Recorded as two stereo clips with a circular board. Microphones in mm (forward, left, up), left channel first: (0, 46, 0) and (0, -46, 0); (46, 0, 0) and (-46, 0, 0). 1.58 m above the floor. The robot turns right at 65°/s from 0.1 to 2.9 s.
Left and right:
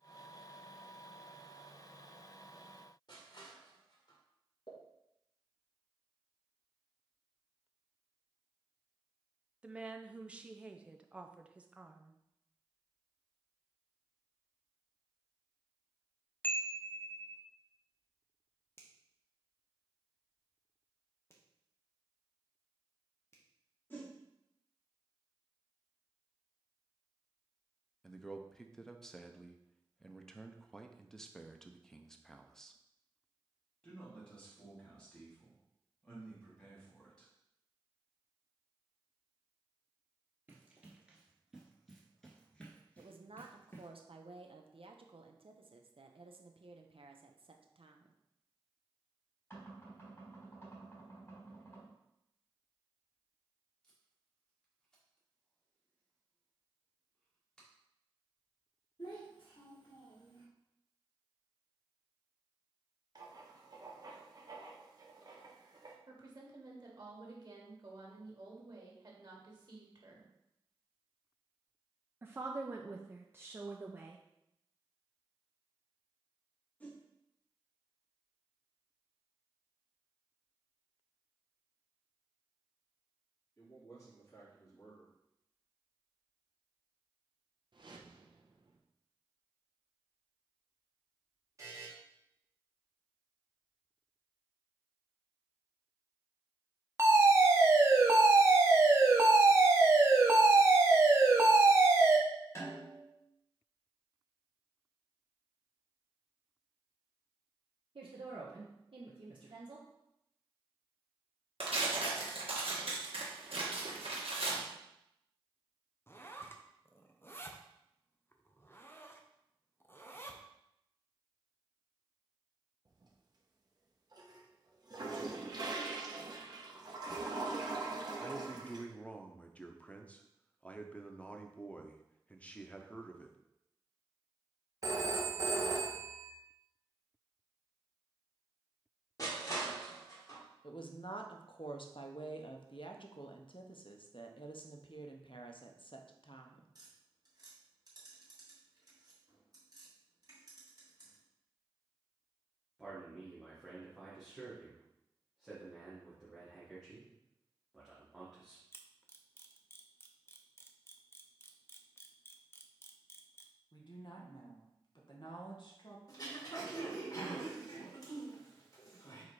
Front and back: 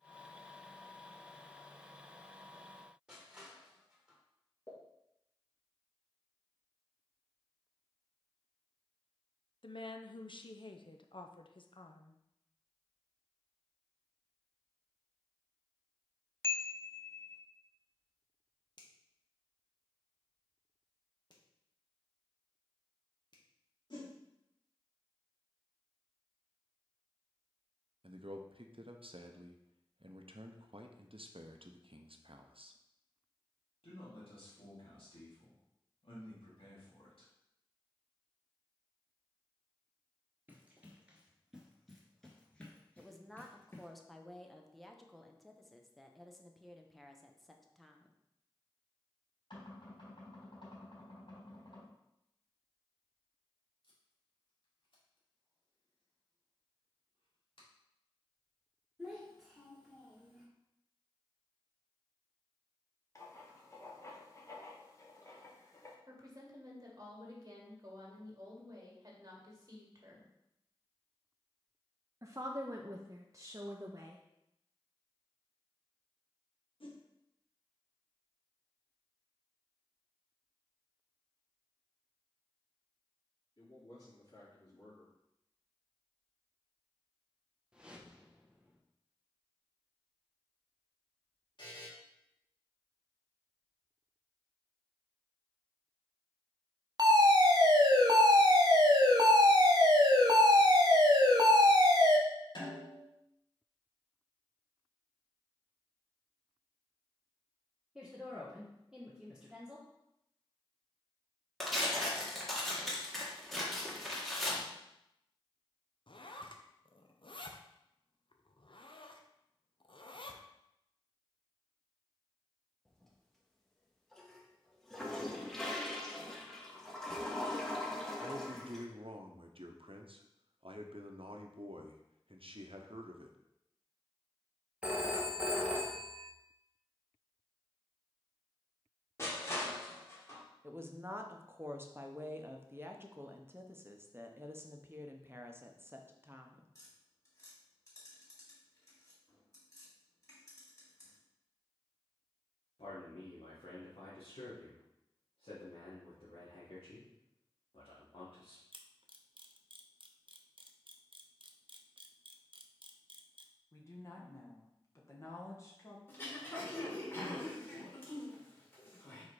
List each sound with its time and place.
3.1 s crushing: 100° left, 1.8 m
4.7 s a pop: 60° left, 2.0 m
9.6 s a woman speaking: 15° right, 0.6 m
16.4 s a chime: 40° left, 0.6 m
18.8 s a finger snap: 30° left, 1.2 m
23.9 s a whoosh: 25° left, 1.7 m
28.0 s a man speaking: 175° left, 0.5 m
33.8 s a man speaking: 10° left, 3 m
40.5 s running footsteps: 130° right, 1.7 m; by 43.9 s 45° left, 1.9 m
43.0 s a woman speaking: 90° right, 0.8 m
49.5 s knocking: 30° left, 3.5 m
53.8 s tape being pulled: 10° left, 2 m
59.0 s a child speaking: 95° left, 1.8 m
63.1 s writing: 55° right, 1.1 m
66.1 s a woman speaking: 130° right, 1.7 m
72.2 s a woman speaking: 145° right, 0.5 m
76.8 s a whoosh: 15° left, 1.2 m
83.6 s a man speaking: 30° left, 3 m
87.7 s a whoosh: 100° right, 0.8 m
91.6 s a buzzer: 35° right, 2.5 m
97.0 s a fire alarm: 145° right, 0.9 m
102.5 s a snare drum: 30° left, 3.5 m
108.0 s a woman speaking: 100° right, 0.9 m
111.6 s tearing paper: 90° right, 1.7 m
116.1 s a zipper: 25° left, 0.6 m
122.8 s a toilet flushing: 85° right, 1.0 m
128.2 s a man speaking: 165° left, 0.7 m
134.8 s a phone ringing: 110° right, 0.8 m
139.2 s crushing: 50° left, 1.8 m
140.6 s a woman speaking: 115° left, 0.7 m
146.8 s tapping: 50° right, 3 m
152.8 s a man speaking: 5° left, 1.6 m
158.7 s a camera shutter: 155° left, 0.6 m
163.7 s a woman speaking: 55° left, 1.4 m
166.1 s throat clearing: 60° left, 1.7 m